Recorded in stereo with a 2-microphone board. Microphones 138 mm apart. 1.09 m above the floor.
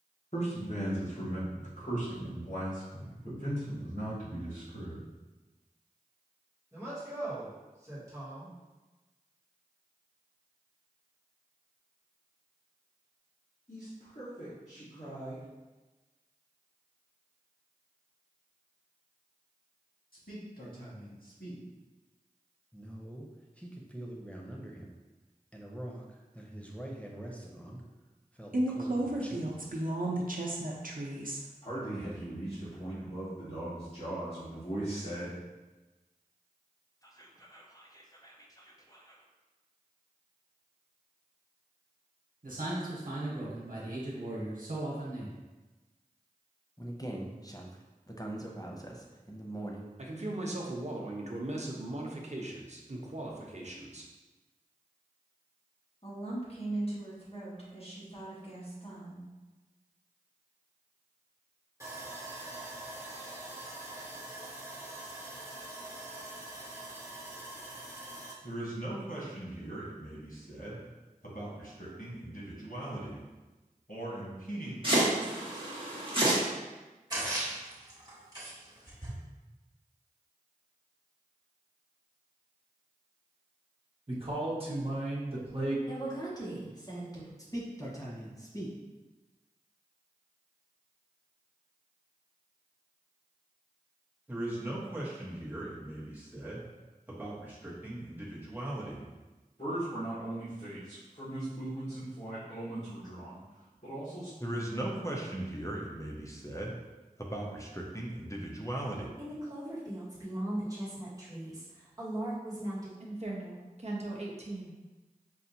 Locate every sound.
0.3 s a man speaking: 45° left (ahead or behind), 1.1 m; by 5.0 s 65° left (ahead or behind), 3.5 m
6.7 s a man speaking: 20° right (ahead or behind), 1.5 m
13.7 s a woman speaking: 55° left (ahead or behind), 1.1 m
20.1 s a man speaking: 80° left, 1.6 m
22.7 s a man speaking: 10° left (ahead or behind), 0.6 m
28.5 s a woman speaking: 70° right (ahead or behind), 0.7 m
31.6 s a man speaking: 40° left (ahead or behind), 2.0 m
37.0 s whispering: 25° left (ahead or behind), 0.6 m
42.4 s a man speaking: 65° right (ahead or behind), 1.0 m
46.8 s a man speaking: 25° left (ahead or behind), 0.5 m
50.0 s a man speaking: 50° right (ahead or behind), 0.6 m
56.0 s a woman speaking: 40° left (ahead or behind), 1.3 m
61.8 s sawing: 20° right (ahead or behind), 1.1 m
68.4 s a man speaking: 75° left (ahead or behind), 1.2 m
74.8 s chopping: 35° right (ahead or behind), 1.2 m
77.1 s a splash: 30° right (ahead or behind), 1.4 m
84.1 s a man speaking: 40° right (ahead or behind), 1.1 m
85.9 s a woman speaking: 25° left (ahead or behind), 1.1 m
87.4 s a man speaking: 25° left (ahead or behind), 0.9 m
94.3 s a man speaking: 10° right (ahead or behind), 1.1 m
99.6 s a man speaking: 55° left (ahead or behind), 1.4 m
104.4 s a man speaking: 20° left (ahead or behind), 0.5 m
109.2 s a woman speaking: 25° right (ahead or behind), 1.5 m
113.0 s a woman speaking: 45° right (ahead or behind), 0.7 m